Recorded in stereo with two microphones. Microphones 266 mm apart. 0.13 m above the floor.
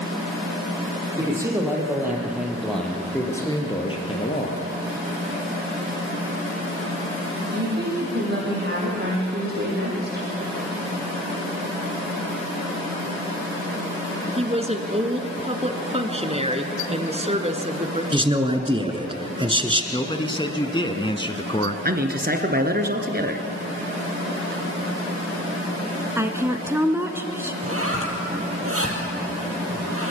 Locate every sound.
1.2 s a man speaking: 15° right (ahead or behind), 4 m; by 4.6 s 30° left (ahead or behind), 2.5 m
7.5 s a woman speaking: 40° right (ahead or behind), 7 m
14.4 s a woman speaking: 25° right (ahead or behind), 1.4 m
18.1 s a man speaking: 20° right (ahead or behind), 1.6 m
19.9 s a man speaking: 20° left (ahead or behind), 1.1 m
21.9 s a man speaking: 35° right (ahead or behind), 1.7 m
26.2 s a woman speaking: 10° right (ahead or behind), 1.2 m
27.6 s a zipper: 55° right (ahead or behind), 3 m